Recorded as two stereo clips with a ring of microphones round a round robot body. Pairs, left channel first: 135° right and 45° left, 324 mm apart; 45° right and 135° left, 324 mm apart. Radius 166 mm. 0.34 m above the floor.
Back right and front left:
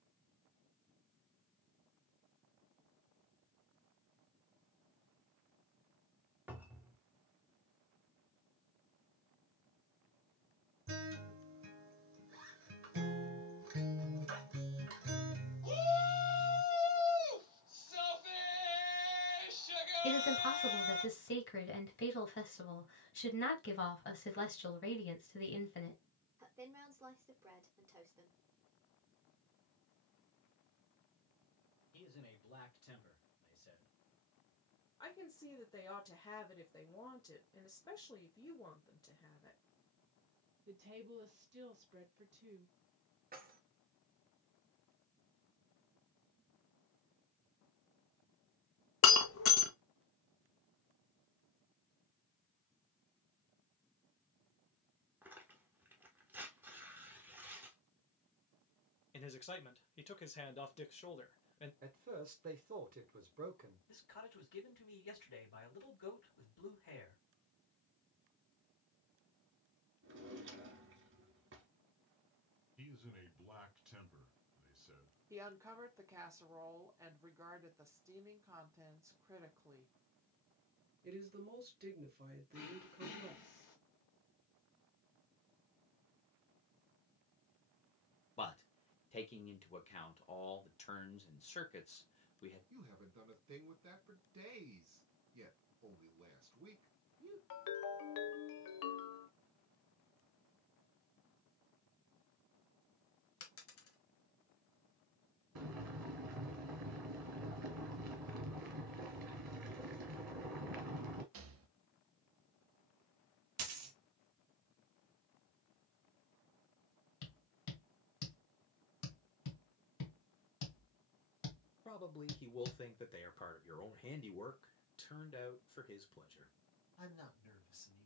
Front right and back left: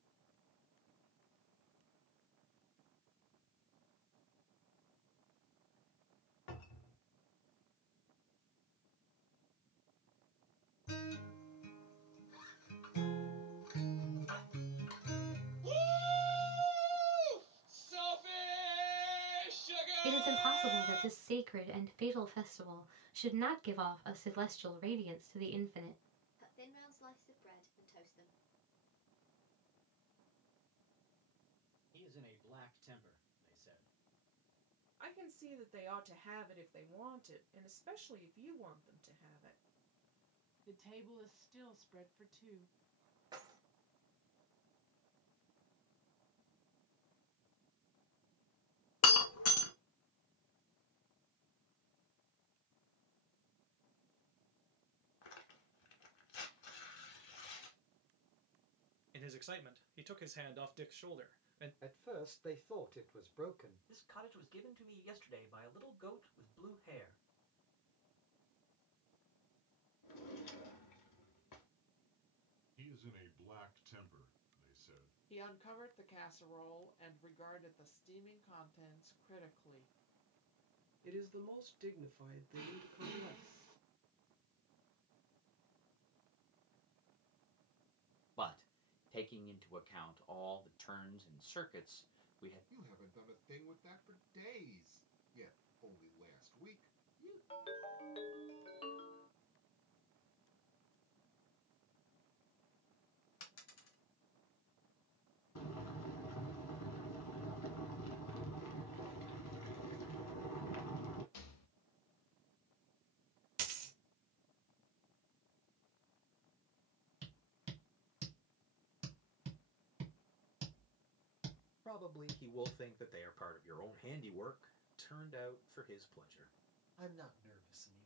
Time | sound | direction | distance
6.5 | a cupboard door | 40° right | 0.9 m
10.9 | a guitar | 10° right | 1.2 m
15.6 | a shout | 155° right | 2.5 m
20.0 | a woman speaking | 175° left | 1.6 m
26.4 | a woman speaking | 30° right | 1.6 m
31.9 | a man speaking | 150° right | 1.8 m
35.0 | a woman speaking | 165° left | 1.1 m
40.7 | a woman speaking | 45° left | 1.5 m
43.3 | keys jangling | 70° left | 0.9 m
49.0 | breaking glass | 90° right | 0.9 m
55.2 | tearing paper | 40° right | 0.9 m
59.1 | a man speaking | 170° left | 0.9 m
61.8 | a man speaking | 35° left | 1.1 m
63.9 | a man speaking | 120° right | 2.5 m
70.0 | a drawer | 10° right | 0.9 m
72.8 | a man speaking | 130° left | 1.6 m
75.3 | a woman speaking | 20° right | 0.9 m
81.0 | a woman speaking | 85° left | 1.5 m
82.5 | throat clearing | 150° right | 2.5 m
88.4 | a man speaking | 100° right | 1.0 m
92.7 | a man speaking | 65° left | 1.3 m
97.5 | a ringtone | 120° right | 0.7 m
103.4 | a dropped coin | 85° right | 1.0 m
105.5 | boiling | straight ahead | 1.4 m
111.3 | a rattle | 5° right | 0.6 m
113.6 | a dropped coin | 90° left | 0.9 m
117.2 | tapping | 155° right | 2.5 m
121.8 | a man speaking | 95° right | 0.9 m
127.0 | a man speaking | 135° right | 2 m